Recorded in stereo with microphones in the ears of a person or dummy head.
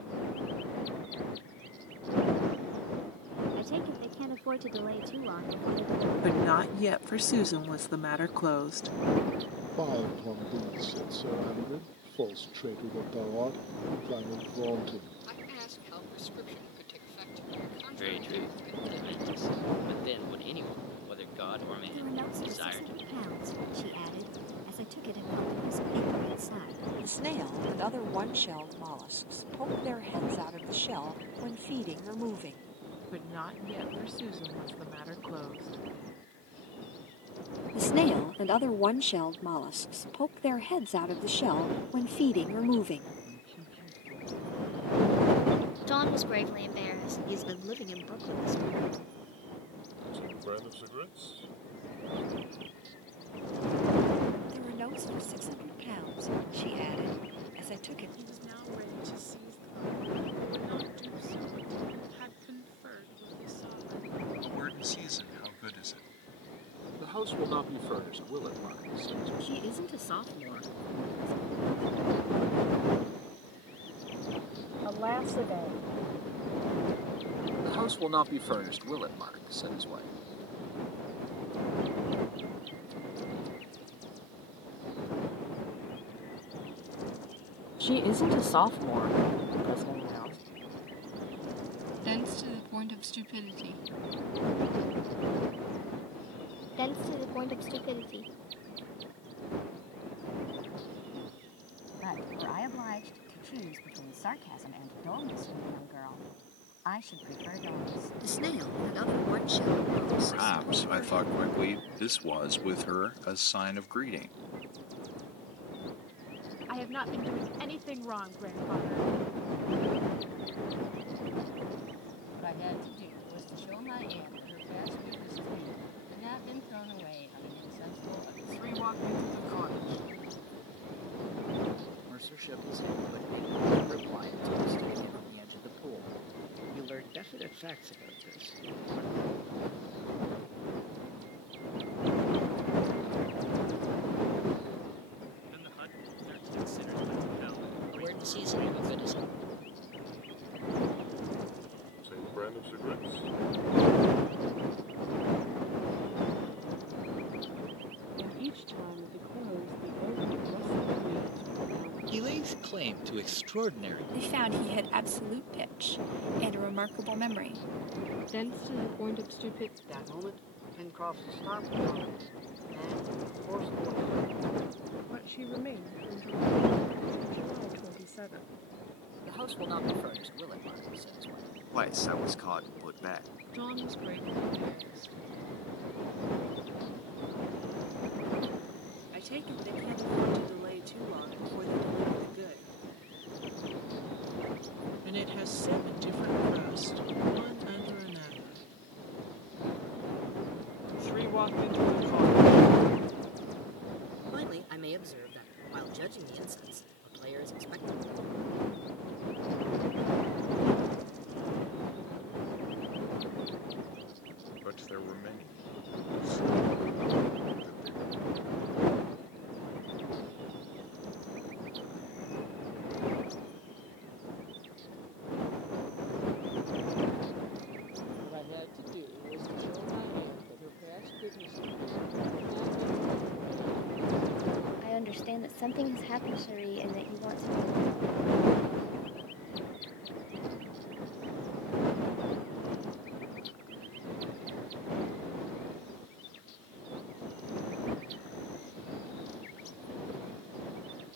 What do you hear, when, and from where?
3.6 s a woman speaking: 70° right (ahead or behind)
6.2 s a woman speaking: 55° left (ahead or behind)
9.8 s a man speaking: 25° right (ahead or behind)
15.3 s a man speaking: 65° left (ahead or behind)
18.0 s a man speaking: 75° left (ahead or behind)
21.9 s a woman speaking: 70° right (ahead or behind)
27.0 s a woman speaking: 15° right (ahead or behind)
33.1 s a woman speaking: 5° right (ahead or behind)
37.8 s a woman speaking: 35° left (ahead or behind)
43.2 s a man speaking: 35° right (ahead or behind)
45.9 s a woman speaking: 65° left (ahead or behind)
47.3 s a woman speaking: 20° left (ahead or behind)
50.1 s a man speaking: 35° right (ahead or behind)
54.5 s a woman speaking: 45° right (ahead or behind)
58.2 s a woman speaking: 60° right (ahead or behind)
64.4 s a man speaking: 65° left (ahead or behind)
67.0 s a man speaking: 30° right (ahead or behind)
69.4 s a woman speaking: 40° left (ahead or behind)
74.8 s a woman speaking: 15° right (ahead or behind)
77.6 s a man speaking: 25° right (ahead or behind)
87.8 s a woman speaking: 20° left (ahead or behind)
92.0 s a woman speaking: 75° right (ahead or behind)
96.8 s a woman speaking: 15° left (ahead or behind)
102.0 s a woman speaking: 50° left (ahead or behind)
108.2 s a woman speaking: 65° left (ahead or behind)
110.2 s a man speaking: 45° left (ahead or behind)
116.7 s a woman speaking: 5° right (ahead or behind)
122.3 s a woman speaking: 55° left (ahead or behind)
128.4 s a man speaking: 60° left (ahead or behind)
132.1 s a man speaking: 20° right (ahead or behind)
136.7 s a man speaking: 5° right (ahead or behind)
145.5 s a man speaking: 65° right (ahead or behind)
147.9 s a man speaking: 35° right (ahead or behind)
152.0 s a man speaking: 5° left (ahead or behind)
158.2 s a woman speaking: 35° right (ahead or behind)
162.1 s a man speaking: 30° right (ahead or behind)
164.1 s a woman speaking: 45° right (ahead or behind)
168.3 s a woman speaking: 10° left (ahead or behind)
169.8 s a man speaking: 5° right (ahead or behind)
175.1 s a woman speaking: 10° left (ahead or behind)
179.2 s a man speaking: 30° right (ahead or behind)
181.7 s a man speaking: 75° left (ahead or behind)
183.5 s a woman speaking: 60° right (ahead or behind)
189.1 s a woman speaking: 60° right (ahead or behind)
195.1 s a woman speaking: 70° right (ahead or behind)
200.9 s a man speaking: 45° left (ahead or behind)
204.3 s a man speaking: 70° right (ahead or behind)
214.5 s a man speaking: 55° left (ahead or behind)
228.2 s a woman speaking: 20° right (ahead or behind)
234.8 s a woman speaking: 35° left (ahead or behind)